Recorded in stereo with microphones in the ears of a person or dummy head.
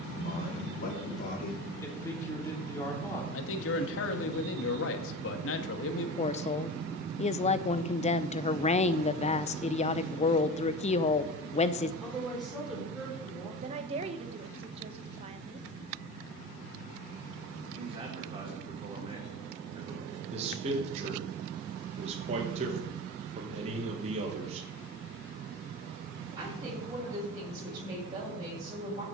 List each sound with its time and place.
0.1 s a man speaking: 45° left (ahead or behind), 3.5 m
1.8 s a man speaking: 20° left (ahead or behind), 4 m
3.3 s a man speaking: 80° left, 1.5 m
6.2 s a woman speaking: 30° left (ahead or behind), 0.6 m
12.0 s a woman speaking: centre (ahead or behind), 4.5 m
13.6 s a woman speaking: 30° right (ahead or behind), 1.2 m
17.7 s a man speaking: 25° right (ahead or behind), 5.5 m
20.3 s a man speaking: 35° right (ahead or behind), 1.7 m
26.4 s a woman speaking: 20° right (ahead or behind), 7.5 m